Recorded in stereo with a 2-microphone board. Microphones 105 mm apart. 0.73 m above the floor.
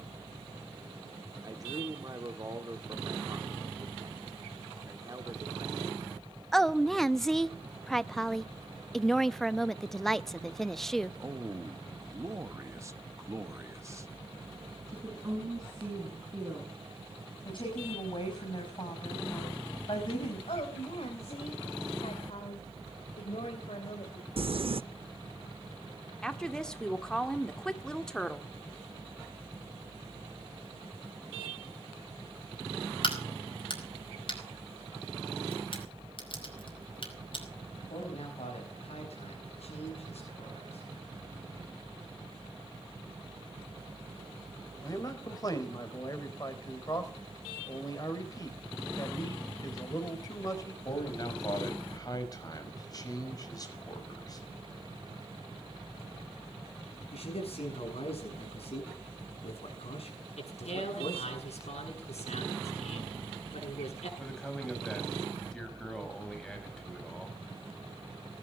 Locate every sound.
1.4 s a man speaking: 35° right (ahead or behind), 1.5 m
6.5 s a woman speaking: 5° left (ahead or behind), 0.5 m
11.2 s a man speaking: 25° right (ahead or behind), 1.1 m
14.9 s a woman speaking: 35° right (ahead or behind), 6.5 m
17.4 s a woman speaking: 50° left (ahead or behind), 5.5 m
20.5 s a woman speaking: 70° left (ahead or behind), 3.5 m
24.4 s crumpling: 60° right (ahead or behind), 0.5 m
26.2 s a woman speaking: 5° left (ahead or behind), 1.6 m
33.0 s a crack: 55° left (ahead or behind), 5 m
37.9 s a man speaking: 75° left (ahead or behind), 5.5 m
44.8 s a man speaking: 35° left (ahead or behind), 3 m
50.9 s a man speaking: 35° left (ahead or behind), 5 m
57.1 s a man speaking: 70° left (ahead or behind), 7 m
60.4 s a man speaking: 80° left, 8.5 m
64.2 s a man speaking: 5° left (ahead or behind), 5.5 m